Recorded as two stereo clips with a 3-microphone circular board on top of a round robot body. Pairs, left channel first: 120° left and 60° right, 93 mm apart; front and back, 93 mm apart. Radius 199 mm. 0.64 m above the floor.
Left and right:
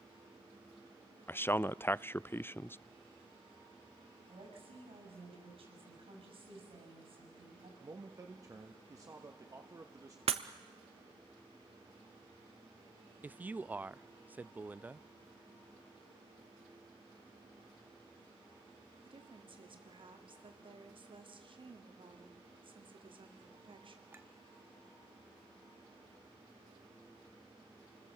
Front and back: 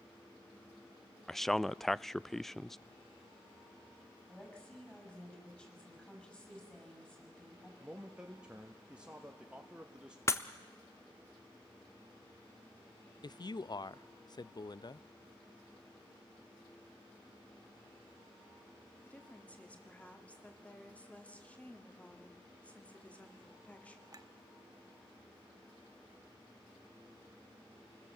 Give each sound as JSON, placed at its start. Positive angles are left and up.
{"t": 1.3, "sound": "a man speaking", "azimuth_deg": 85, "distance_m": 0.5}
{"t": 4.3, "sound": "a woman speaking", "azimuth_deg": -80, "distance_m": 6.0}
{"t": 7.8, "sound": "a man speaking", "azimuth_deg": -105, "distance_m": 1.6}
{"t": 10.3, "sound": "breaking glass", "azimuth_deg": -60, "distance_m": 0.6}
{"t": 13.2, "sound": "a man speaking", "azimuth_deg": 10, "distance_m": 0.6}
{"t": 19.1, "sound": "a woman speaking", "azimuth_deg": -75, "distance_m": 2.5}
{"t": 24.1, "sound": "a clink", "azimuth_deg": -130, "distance_m": 0.7}